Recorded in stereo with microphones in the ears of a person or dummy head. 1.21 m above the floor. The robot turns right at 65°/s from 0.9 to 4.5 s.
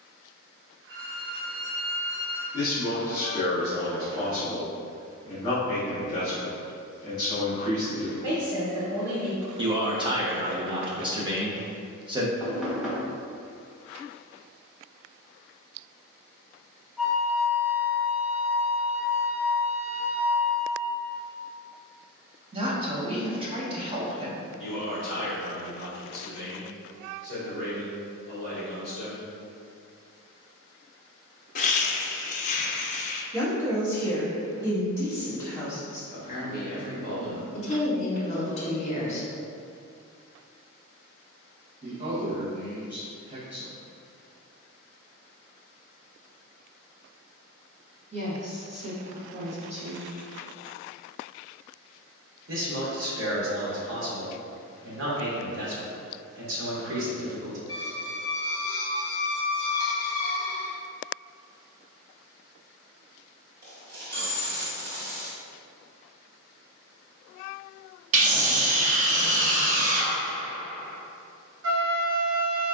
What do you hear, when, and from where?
0.9 s a violin: 90° right, 1.2 m; by 2.4 s 10° left, 1.2 m
2.5 s a man speaking: 30° left, 1.7 m; by 8.1 s 155° left, 1.7 m
8.2 s a woman speaking: 15° right (ahead or behind), 0.8 m
9.6 s a man speaking: 20° right (ahead or behind), 0.7 m
12.4 s knocking: 5° right (ahead or behind), 0.8 m
17.0 s a flute: 5° left (ahead or behind), 0.9 m
22.5 s a woman speaking: 30° right (ahead or behind), 0.7 m
24.6 s a man speaking: 30° left (ahead or behind), 2.0 m
31.6 s laughter: 40° left (ahead or behind), 0.6 m
33.3 s a woman speaking: 15° left (ahead or behind), 1.3 m
36.1 s a man speaking: 45° left (ahead or behind), 1.4 m
37.5 s a woman speaking: 35° left (ahead or behind), 1.0 m
41.8 s a man speaking: 30° right (ahead or behind), 0.9 m
48.1 s a woman speaking: 35° right (ahead or behind), 0.8 m
52.5 s a man speaking: 70° right (ahead or behind), 1.2 m
57.7 s a squeak: 20° left (ahead or behind), 0.6 m
63.6 s a dropped coin: 55° right (ahead or behind), 1.0 m
68.1 s a scream: 40° right (ahead or behind), 0.8 m
71.6 s a flute: 75° right (ahead or behind), 0.7 m